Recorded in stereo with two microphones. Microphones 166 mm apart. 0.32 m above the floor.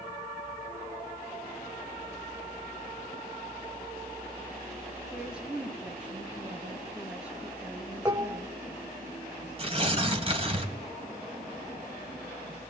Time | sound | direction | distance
5.1 | a woman speaking | 5° right (ahead or behind) | 4.5 m
8.1 | dishes clattering | 20° right (ahead or behind) | 0.8 m
9.6 | tearing paper | 35° right (ahead or behind) | 2.5 m